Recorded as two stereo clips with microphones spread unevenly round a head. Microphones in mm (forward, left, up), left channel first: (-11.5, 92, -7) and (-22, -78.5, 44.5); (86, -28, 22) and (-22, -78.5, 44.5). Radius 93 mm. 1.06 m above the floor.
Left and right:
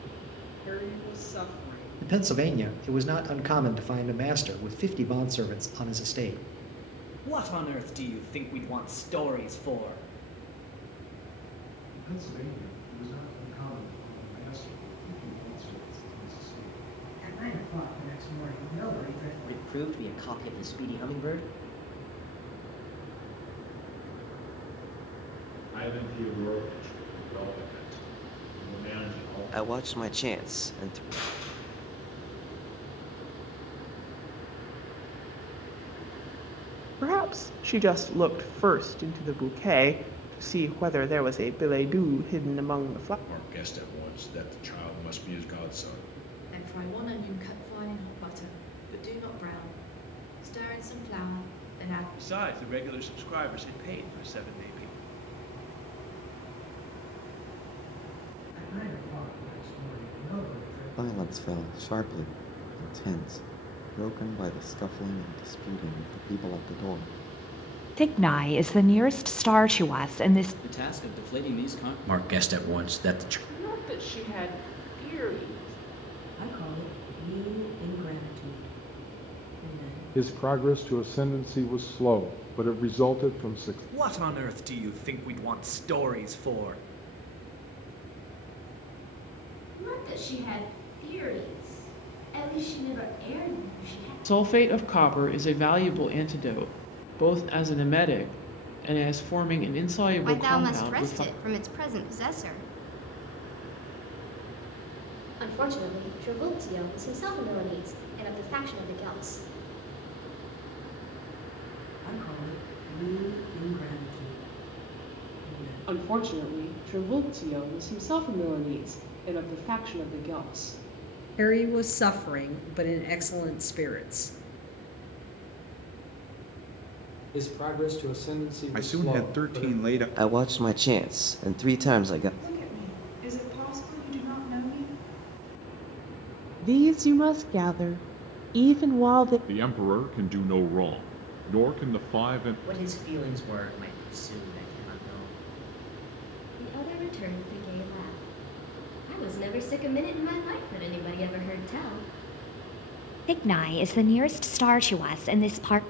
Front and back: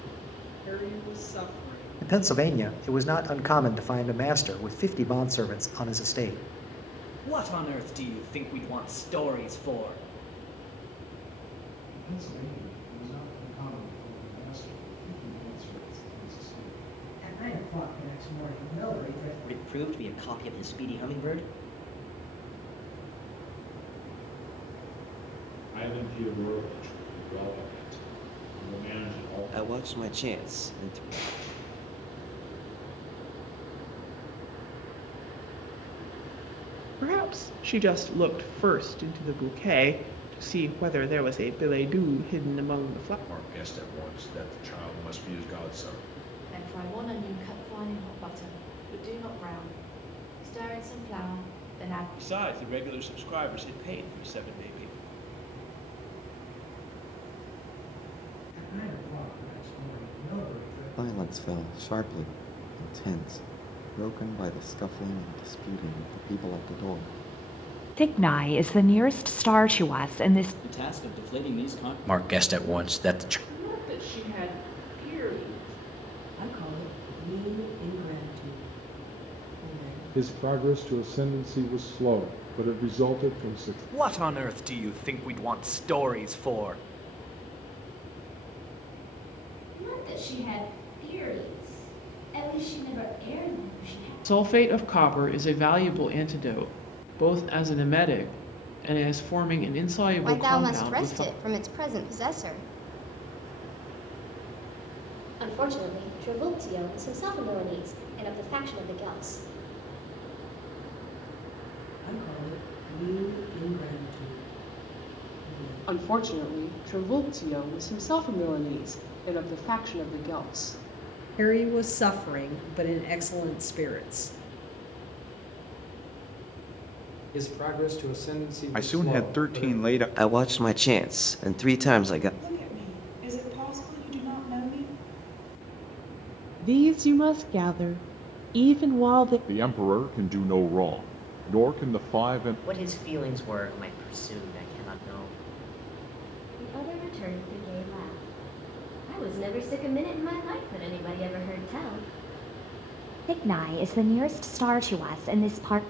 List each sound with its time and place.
0.7 s a woman speaking: 45° left, 3 m
2.0 s a man speaking: 40° right, 1.3 m
7.2 s a man speaking: 40° left, 2 m
11.9 s a man speaking: 65° left, 6 m
17.2 s a man speaking: 40° left, 7.5 m
19.4 s a man speaking: 30° left, 1.7 m
25.7 s a man speaking: 30° left, 9.5 m
29.5 s a man speaking: 165° left, 0.7 m
31.1 s a gunshot: 70° left, 4.5 m
37.0 s a woman speaking: 170° right, 0.9 m
43.3 s a man speaking: 110° left, 2 m
46.5 s a woman speaking: 115° left, 3 m
52.1 s a man speaking: 125° right, 1.8 m
58.5 s a man speaking: 20° left, 7.5 m
61.0 s a man speaking: 45° left, 0.9 m
68.0 s a woman speaking: 55° left, 0.5 m
70.6 s a man speaking: 60° left, 1.6 m
72.1 s a man speaking: 65° right, 1.2 m
73.5 s a woman speaking: 170° left, 3.5 m
76.4 s a woman speaking: 140° right, 4.5 m
80.2 s a man speaking: 160° left, 0.6 m
83.9 s a man speaking: 70° right, 1.2 m
89.7 s a woman speaking: 60° left, 7.5 m
94.2 s a woman speaking: 35° left, 1.0 m
100.2 s a woman speaking: 95° right, 1.3 m
105.4 s a woman speaking: 130° right, 4.5 m
112.0 s a woman speaking: 40° left, 8 m
115.9 s a woman speaking: 25° right, 2.5 m
121.4 s a woman speaking: 50° left, 1.2 m
127.3 s a man speaking: 25° left, 2.5 m
128.7 s a man speaking: 55° right, 0.6 m
130.2 s a man speaking: 25° right, 0.5 m
132.4 s a woman speaking: 125° right, 5.5 m
136.6 s a woman speaking: 170° right, 0.5 m
139.5 s a man speaking: 90° right, 0.5 m
142.7 s a man speaking: 55° right, 2.5 m
146.6 s a woman speaking: 120° left, 2 m
153.3 s a woman speaking: 130° left, 0.6 m